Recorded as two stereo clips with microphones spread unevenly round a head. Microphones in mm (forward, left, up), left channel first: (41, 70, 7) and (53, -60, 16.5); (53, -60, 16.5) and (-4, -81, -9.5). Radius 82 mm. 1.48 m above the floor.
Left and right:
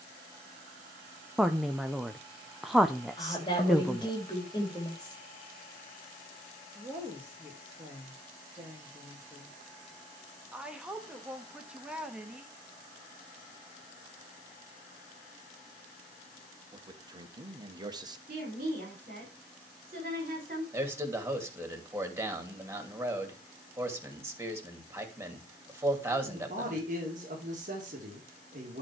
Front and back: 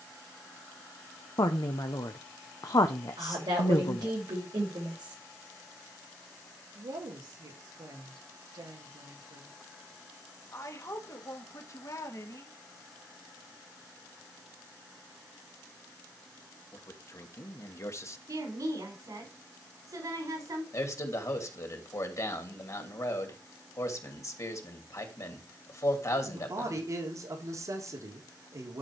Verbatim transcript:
Pardon me, my lord. Haughtiness, Ah, that would nobleness. indeed be infamous. What is this then, Danganronpa? I hope it won't put you out any. With drinking and your sus- Dear me, I said. So then I have some- There stood the host that had poured down the mountain road. Horsemen, spearsmen, pikemen, a full thousand of them. The body is, of necessity, a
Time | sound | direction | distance
1.4 | a woman speaking | 5° left | 0.7 m
3.2 | a woman speaking | 160° left | 3 m
6.8 | a woman speaking | 160° right | 3 m
10.5 | a woman speaking | 5° right | 1.8 m
16.7 | a man speaking | 25° right | 1.5 m
18.3 | a woman speaking | 135° right | 4.5 m
20.7 | a man speaking | 10° right | 2.5 m
26.2 | a man speaking | 130° right | 2.5 m